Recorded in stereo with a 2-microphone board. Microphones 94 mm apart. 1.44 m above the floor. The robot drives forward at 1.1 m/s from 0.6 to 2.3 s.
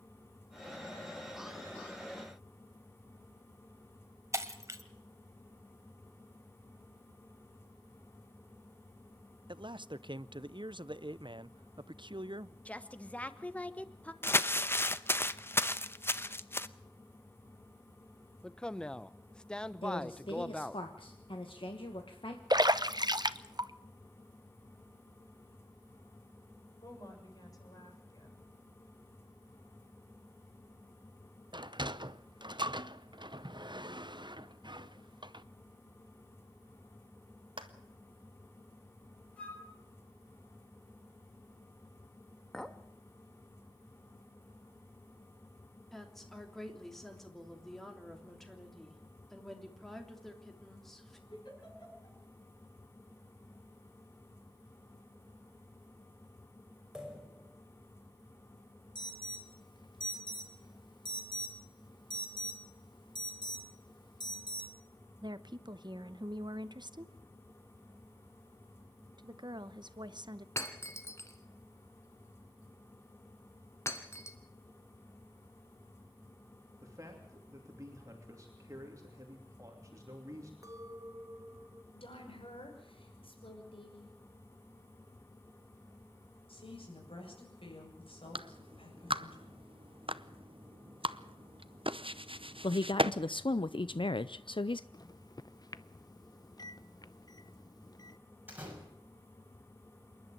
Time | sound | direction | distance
4.3 | breaking glass | 35° right (ahead or behind) | 1.5 m
9.5 | a man speaking | 60° right (ahead or behind) | 0.5 m
12.7 | a woman speaking | 15° left (ahead or behind) | 1.3 m
14.2 | crumpling | 25° left (ahead or behind) | 0.7 m
18.4 | a man speaking | 10° left (ahead or behind) | 0.8 m
19.8 | a woman speaking | 70° left (ahead or behind) | 1.7 m
22.5 | a splash | 50° right (ahead or behind) | 0.8 m
26.8 | a woman speaking | 45° left (ahead or behind) | 7 m
31.5 | a sliding door | 60° right (ahead or behind) | 0.6 m
37.6 | a clap | 70° right (ahead or behind) | 1.7 m
39.4 | a flute | 15° left (ahead or behind) | 8 m
42.5 | a clink | 5° left (ahead or behind) | 1.3 m
45.9 | a woman speaking | 5° left (ahead or behind) | 3 m
51.3 | a giggle | 60° left (ahead or behind) | 7.5 m
56.9 | a pop | 10° right (ahead or behind) | 5.5 m
59.0 | an alarm | 55° left (ahead or behind) | 2 m
65.2 | a woman speaking | 55° right (ahead or behind) | 0.9 m
70.6 | breaking glass | 30° left (ahead or behind) | 1.5 m
76.8 | a man speaking | 35° right (ahead or behind) | 3 m
80.6 | a clink | 40° right (ahead or behind) | 1.7 m
81.9 | a woman speaking | 85° left | 5 m
86.5 | a woman speaking | 90° left | 7.5 m
88.3 | a clap | 80° right | 0.7 m
92.6 | a woman speaking | 70° left (ahead or behind) | 0.6 m
94.9 | a microwave | 45° left (ahead or behind) | 0.6 m
98.5 | a door slam | 20° right (ahead or behind) | 6 m